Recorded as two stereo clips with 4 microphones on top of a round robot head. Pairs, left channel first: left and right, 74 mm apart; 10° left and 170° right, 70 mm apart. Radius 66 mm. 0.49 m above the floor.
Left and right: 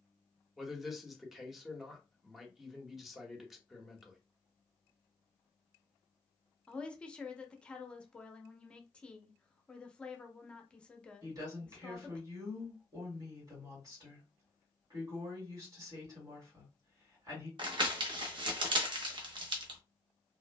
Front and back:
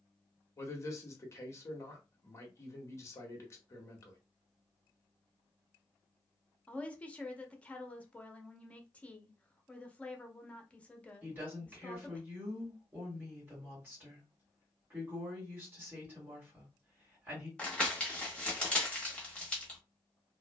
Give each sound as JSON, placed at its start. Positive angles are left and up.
{"t": 0.6, "sound": "a man speaking", "azimuth_deg": -5, "distance_m": 1.1}
{"t": 6.7, "sound": "a woman speaking", "azimuth_deg": 40, "distance_m": 0.7}
{"t": 11.2, "sound": "a woman speaking", "azimuth_deg": -110, "distance_m": 2.0}
{"t": 17.6, "sound": "crumpling", "azimuth_deg": -70, "distance_m": 0.7}